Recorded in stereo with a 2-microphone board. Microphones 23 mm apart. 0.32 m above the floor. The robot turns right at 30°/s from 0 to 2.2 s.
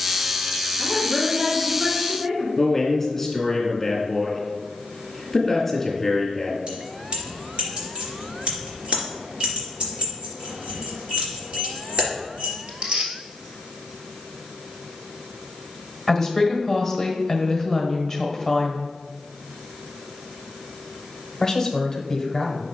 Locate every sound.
0.8 s a woman speaking: 175° right, 1.9 m; by 2.5 s 130° right, 1.9 m
2.6 s a man speaking: 20° left (ahead or behind), 1.5 m
6.7 s keys jangling: 50° right (ahead or behind), 3 m
12.7 s tearing paper: 40° right (ahead or behind), 1.7 m
16.1 s a woman speaking: 15° left (ahead or behind), 1.2 m
21.4 s a man speaking: 20° left (ahead or behind), 1.0 m